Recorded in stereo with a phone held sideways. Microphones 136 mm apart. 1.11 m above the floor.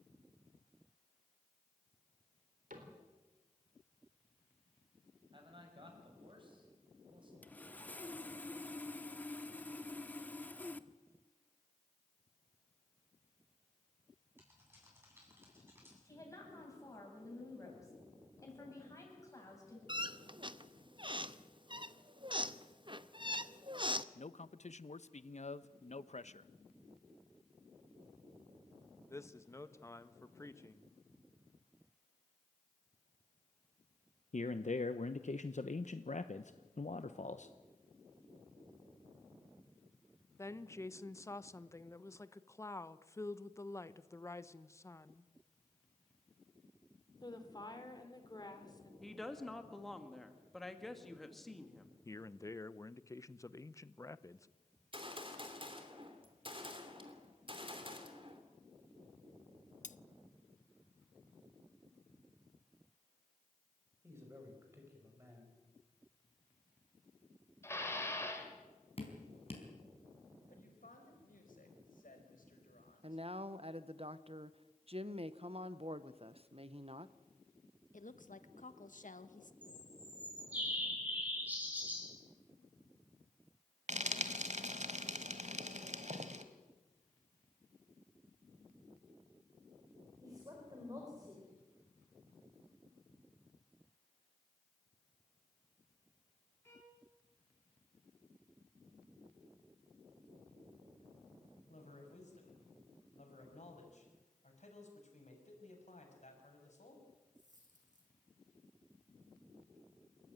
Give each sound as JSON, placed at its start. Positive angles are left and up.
{"t": 2.7, "sound": "a cupboard door", "side_deg": -75, "distance_m": 4.0}
{"t": 5.3, "sound": "a man speaking", "side_deg": -40, "distance_m": 6.5}
{"t": 7.4, "sound": "sawing", "side_deg": 10, "distance_m": 0.9}
{"t": 14.4, "sound": "typing on a keyboard", "side_deg": -15, "distance_m": 8.5}
{"t": 16.1, "sound": "a woman speaking", "side_deg": 25, "distance_m": 8.0}
{"t": 19.9, "sound": "a squeak", "side_deg": -35, "distance_m": 0.7}
{"t": 24.1, "sound": "a man speaking", "side_deg": 55, "distance_m": 0.8}
{"t": 29.1, "sound": "a man speaking", "side_deg": 20, "distance_m": 1.2}
{"t": 34.3, "sound": "a man speaking", "side_deg": 60, "distance_m": 0.8}
{"t": 40.4, "sound": "a woman speaking", "side_deg": 20, "distance_m": 0.9}
{"t": 47.2, "sound": "a woman speaking", "side_deg": 30, "distance_m": 3.0}
{"t": 49.0, "sound": "a woman speaking", "side_deg": 0, "distance_m": 2.0}
{"t": 52.0, "sound": "a man speaking", "side_deg": 25, "distance_m": 0.7}
{"t": 54.8, "sound": "a gunshot", "side_deg": -40, "distance_m": 3.0}
{"t": 59.8, "sound": "cutlery clinking", "side_deg": 65, "distance_m": 0.5}
{"t": 64.0, "sound": "a man speaking", "side_deg": -20, "distance_m": 6.0}
{"t": 67.6, "sound": "dishes clattering", "side_deg": 20, "distance_m": 3.0}
{"t": 69.0, "sound": "dripping", "side_deg": 45, "distance_m": 4.5}
{"t": 70.5, "sound": "a woman speaking", "side_deg": 80, "distance_m": 5.0}
{"t": 73.0, "sound": "a man speaking", "side_deg": -45, "distance_m": 1.0}
{"t": 77.9, "sound": "a woman speaking", "side_deg": 70, "distance_m": 1.4}
{"t": 79.6, "sound": "a bird", "side_deg": -10, "distance_m": 6.5}
{"t": 83.9, "sound": "frying", "side_deg": -60, "distance_m": 1.8}
{"t": 90.2, "sound": "a woman speaking", "side_deg": -25, "distance_m": 4.5}
{"t": 96.6, "sound": "a violin", "side_deg": 15, "distance_m": 8.5}
{"t": 101.7, "sound": "a man speaking", "side_deg": 60, "distance_m": 6.0}
{"t": 107.3, "sound": "a dropped coin", "side_deg": -65, "distance_m": 5.5}